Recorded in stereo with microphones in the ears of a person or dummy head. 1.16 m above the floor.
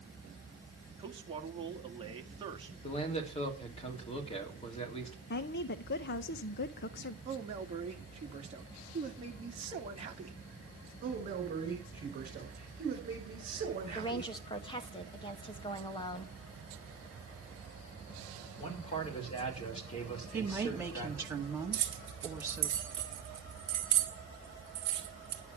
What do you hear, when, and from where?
1.0 s a man speaking: 30° right (ahead or behind), 2 m
2.8 s a man speaking: 30° left (ahead or behind), 3 m
5.3 s a woman speaking: 55° left (ahead or behind), 0.6 m
7.2 s a man speaking: 30° right (ahead or behind), 2.5 m
11.0 s a man speaking: 45° right (ahead or behind), 5.5 m
13.9 s a woman speaking: 25° left (ahead or behind), 1.3 m
18.6 s a man speaking: 30° left (ahead or behind), 4.5 m
20.3 s a woman speaking: 15° right (ahead or behind), 2 m
21.7 s keys jangling: 25° right (ahead or behind), 3 m